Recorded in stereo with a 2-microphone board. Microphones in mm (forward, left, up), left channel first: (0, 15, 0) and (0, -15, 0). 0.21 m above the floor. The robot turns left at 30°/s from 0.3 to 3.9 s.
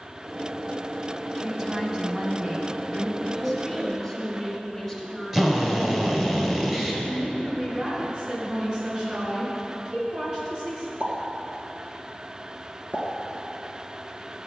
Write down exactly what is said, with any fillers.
three times in one day, and those trips will really waste your energy. And you could relax at home socially. Keep watching the season.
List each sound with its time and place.
1.4 s a woman speaking: 15° right (ahead or behind), 1.1 m; by 3.1 s 25° right (ahead or behind), 1.1 m
3.2 s a woman speaking: 25° right (ahead or behind), 1.8 m; by 6.0 s 10° right (ahead or behind), 1.8 m
5.3 s a drill: 20° right (ahead or behind), 1.9 m
7.0 s a woman speaking: 40° right (ahead or behind), 3 m
11.0 s a pop: 60° right (ahead or behind), 1.4 m